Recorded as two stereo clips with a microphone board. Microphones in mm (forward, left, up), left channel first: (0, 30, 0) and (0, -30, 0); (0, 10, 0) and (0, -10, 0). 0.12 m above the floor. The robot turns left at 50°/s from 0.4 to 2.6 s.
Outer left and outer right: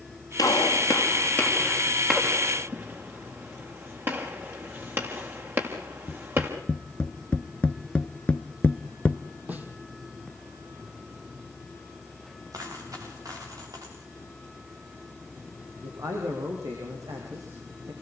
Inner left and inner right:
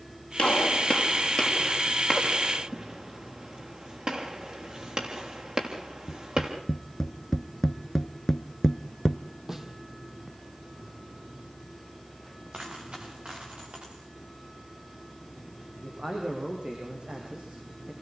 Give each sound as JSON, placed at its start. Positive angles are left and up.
{"t": 0.4, "sound": "a gunshot", "side_deg": 70, "distance_m": 6.5}
{"t": 6.1, "sound": "tapping", "side_deg": 20, "distance_m": 0.8}
{"t": 9.5, "sound": "a snare drum", "side_deg": -25, "distance_m": 3.5}
{"t": 12.5, "sound": "a dropped coin", "side_deg": -70, "distance_m": 8.5}
{"t": 15.8, "sound": "a man speaking", "side_deg": -70, "distance_m": 6.5}